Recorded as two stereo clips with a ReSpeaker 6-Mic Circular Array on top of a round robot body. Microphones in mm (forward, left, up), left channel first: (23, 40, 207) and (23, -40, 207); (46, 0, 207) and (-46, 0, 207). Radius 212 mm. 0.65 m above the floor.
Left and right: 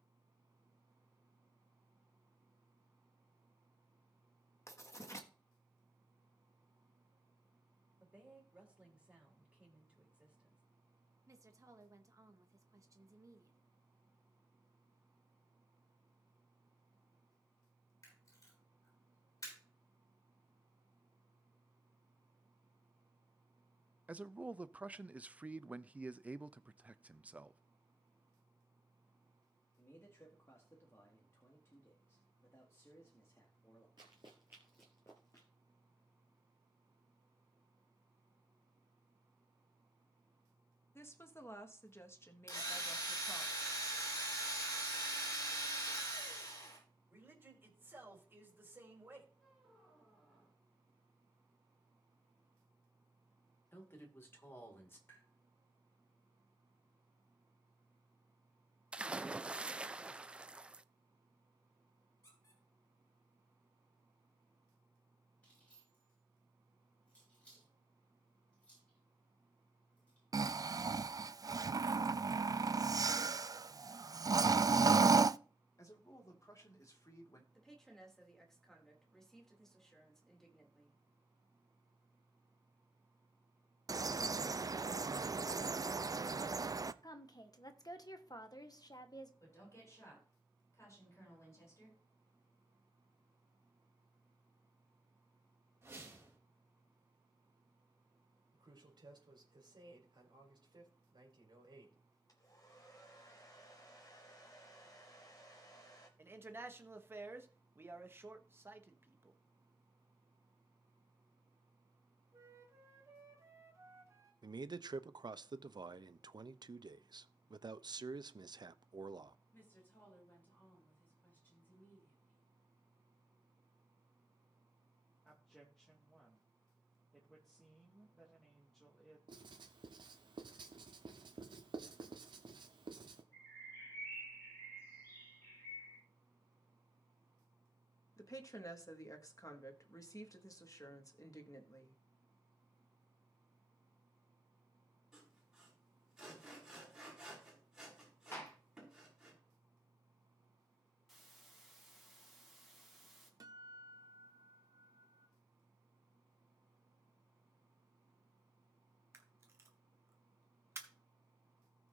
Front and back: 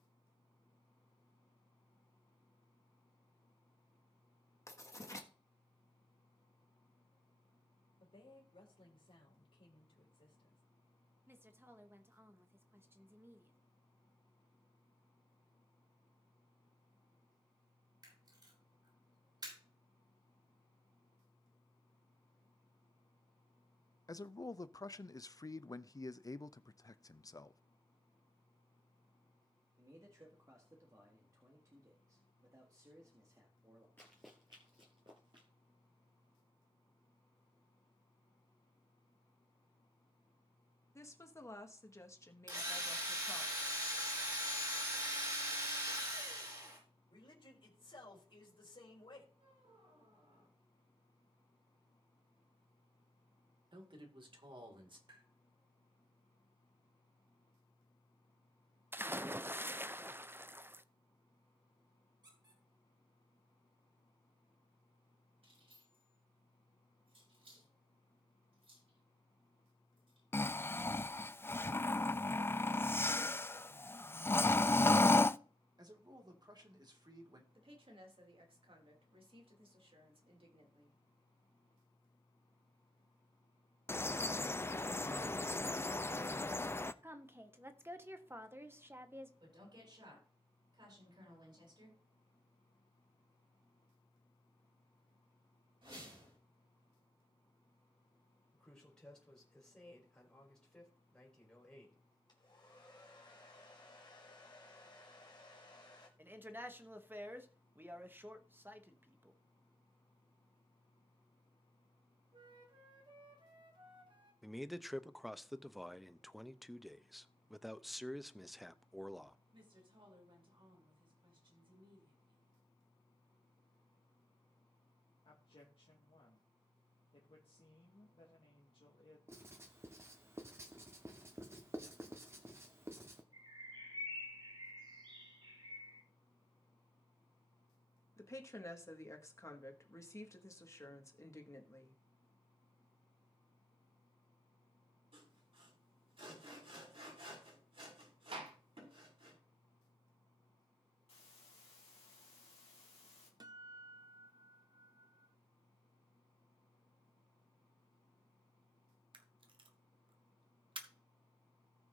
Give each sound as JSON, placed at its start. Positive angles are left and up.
{"t": 4.7, "sound": "writing", "azimuth_deg": 50, "distance_m": 1.7}
{"t": 8.0, "sound": "a woman speaking", "azimuth_deg": -15, "distance_m": 3.5}
{"t": 11.3, "sound": "a woman speaking", "azimuth_deg": -120, "distance_m": 1.5}
{"t": 18.0, "sound": "a camera shutter", "azimuth_deg": 140, "distance_m": 7.0}
{"t": 24.1, "sound": "a man speaking", "azimuth_deg": -25, "distance_m": 0.6}
{"t": 29.8, "sound": "a man speaking", "azimuth_deg": 135, "distance_m": 1.8}
{"t": 34.0, "sound": "running footsteps", "azimuth_deg": -70, "distance_m": 0.7}
{"t": 41.0, "sound": "a woman speaking", "azimuth_deg": 45, "distance_m": 1.5}
{"t": 42.5, "sound": "a drill", "azimuth_deg": 135, "distance_m": 4.0}
{"t": 47.1, "sound": "a man speaking", "azimuth_deg": -30, "distance_m": 3.5}
{"t": 49.4, "sound": "a squeak", "azimuth_deg": 180, "distance_m": 8.5}
{"t": 53.7, "sound": "a man speaking", "azimuth_deg": 150, "distance_m": 2.0}
{"t": 55.1, "sound": "tapping", "azimuth_deg": 150, "distance_m": 5.0}
{"t": 58.9, "sound": "a splash", "azimuth_deg": -150, "distance_m": 0.7}
{"t": 62.2, "sound": "a squeak", "azimuth_deg": 140, "distance_m": 3.5}
{"t": 65.4, "sound": "keys jangling", "azimuth_deg": 165, "distance_m": 8.5}
{"t": 70.3, "sound": "snoring", "azimuth_deg": -60, "distance_m": 0.5}
{"t": 75.8, "sound": "a man speaking", "azimuth_deg": 140, "distance_m": 2.0}
{"t": 77.5, "sound": "a woman speaking", "azimuth_deg": 175, "distance_m": 2.5}
{"t": 83.9, "sound": "a bird", "azimuth_deg": -60, "distance_m": 0.6}
{"t": 87.0, "sound": "a woman speaking", "azimuth_deg": 120, "distance_m": 1.3}
{"t": 89.4, "sound": "a woman speaking", "azimuth_deg": 145, "distance_m": 8.0}
{"t": 95.8, "sound": "a whoosh", "azimuth_deg": -150, "distance_m": 3.0}
{"t": 98.5, "sound": "a man speaking", "azimuth_deg": -80, "distance_m": 4.0}
{"t": 102.3, "sound": "a hair dryer", "azimuth_deg": 45, "distance_m": 1.2}
{"t": 106.2, "sound": "a man speaking", "azimuth_deg": -125, "distance_m": 1.3}
{"t": 112.3, "sound": "a flute", "azimuth_deg": -145, "distance_m": 1.7}
{"t": 114.4, "sound": "a man speaking", "azimuth_deg": -90, "distance_m": 0.7}
{"t": 119.5, "sound": "a woman speaking", "azimuth_deg": 155, "distance_m": 6.0}
{"t": 125.2, "sound": "a man speaking", "azimuth_deg": 5, "distance_m": 2.0}
{"t": 129.3, "sound": "writing", "azimuth_deg": -115, "distance_m": 0.5}
{"t": 133.3, "sound": "a bird", "azimuth_deg": 150, "distance_m": 8.0}
{"t": 138.2, "sound": "a woman speaking", "azimuth_deg": 50, "distance_m": 1.7}
{"t": 145.1, "sound": "sawing", "azimuth_deg": -175, "distance_m": 5.0}
{"t": 148.3, "sound": "a gunshot", "azimuth_deg": 155, "distance_m": 0.8}
{"t": 151.1, "sound": "a hiss", "azimuth_deg": 0, "distance_m": 3.0}
{"t": 153.4, "sound": "a guitar", "azimuth_deg": -135, "distance_m": 0.6}
{"t": 159.1, "sound": "a camera shutter", "azimuth_deg": -150, "distance_m": 1.0}